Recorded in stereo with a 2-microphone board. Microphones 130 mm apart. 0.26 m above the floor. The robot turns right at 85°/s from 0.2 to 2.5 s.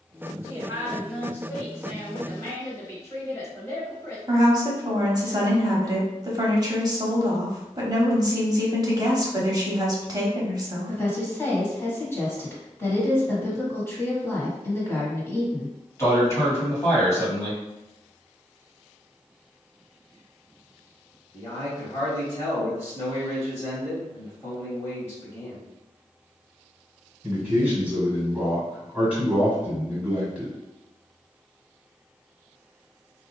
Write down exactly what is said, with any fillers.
Perhaps if Florence is uninhabited, the furniture is sold off, but no one seems even to guess whither she has betaken herself. Professor Sayce has suggested that it is the biblical tree of life in the Garden of Eden. Daughter turned from the fire suddenly. The eye could hardly tell where the snowy ridges ended and the foaming waves began. Indications of it in rock are too often neglected.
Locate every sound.
0.4 s a woman speaking: 25° right (ahead or behind), 1.1 m; by 4.2 s 25° left (ahead or behind), 1.1 m
4.3 s a woman speaking: 30° right (ahead or behind), 1.0 m
10.9 s a woman speaking: 20° left (ahead or behind), 1.8 m
16.0 s a man speaking: 20° left (ahead or behind), 1.9 m
21.3 s a man speaking: 25° left (ahead or behind), 1.6 m
27.2 s a man speaking: 10° right (ahead or behind), 1.8 m